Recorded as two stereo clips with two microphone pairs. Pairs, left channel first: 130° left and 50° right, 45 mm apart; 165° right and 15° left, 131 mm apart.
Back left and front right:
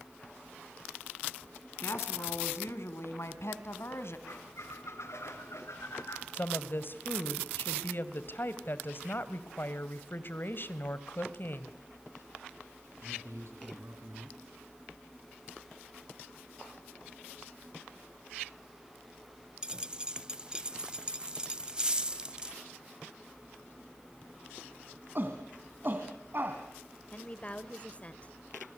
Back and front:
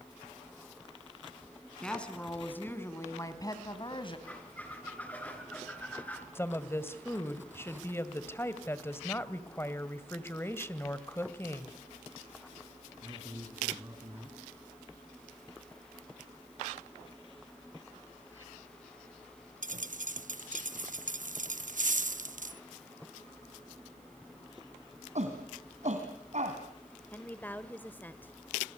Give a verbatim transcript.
Casserole is usually my pet diversion. Some of this food should be of the type that does not require refrigeration or cooking. Henry bowed his assent.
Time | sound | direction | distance
1.8 | a woman speaking | 110° left | 4.5 m
4.3 | a squeak | 115° left | 3 m
6.3 | a woman speaking | 125° left | 1.9 m
13.0 | a man speaking | 45° right | 4.5 m
19.6 | a dropped coin | 20° left | 0.5 m
25.1 | a shout | 10° right | 3 m
27.1 | a woman speaking | 125° left | 1.0 m